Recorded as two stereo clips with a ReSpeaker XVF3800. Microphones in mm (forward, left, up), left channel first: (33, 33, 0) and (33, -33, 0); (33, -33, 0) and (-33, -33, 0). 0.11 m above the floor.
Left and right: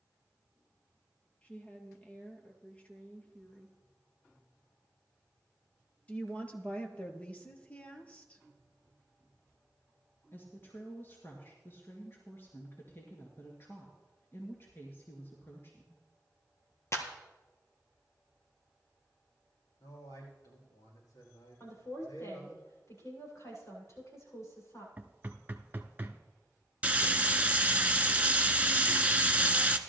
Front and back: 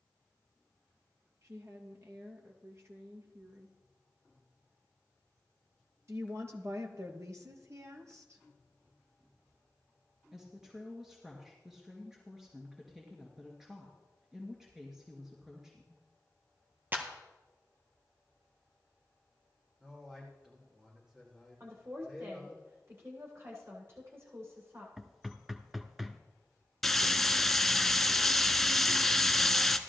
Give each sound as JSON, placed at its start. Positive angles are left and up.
{"t": 1.4, "sound": "a woman speaking", "azimuth_deg": 155, "distance_m": 2.5}
{"t": 6.1, "sound": "a woman speaking", "azimuth_deg": 155, "distance_m": 1.9}
{"t": 10.3, "sound": "a woman speaking", "azimuth_deg": 100, "distance_m": 2.0}
{"t": 16.9, "sound": "a clap", "azimuth_deg": 125, "distance_m": 1.6}
{"t": 19.8, "sound": "a man speaking", "azimuth_deg": 100, "distance_m": 5.0}
{"t": 21.6, "sound": "a woman speaking", "azimuth_deg": 130, "distance_m": 7.0}
{"t": 25.0, "sound": "knocking", "azimuth_deg": -100, "distance_m": 0.9}
{"t": 26.8, "sound": "frying", "azimuth_deg": -85, "distance_m": 0.8}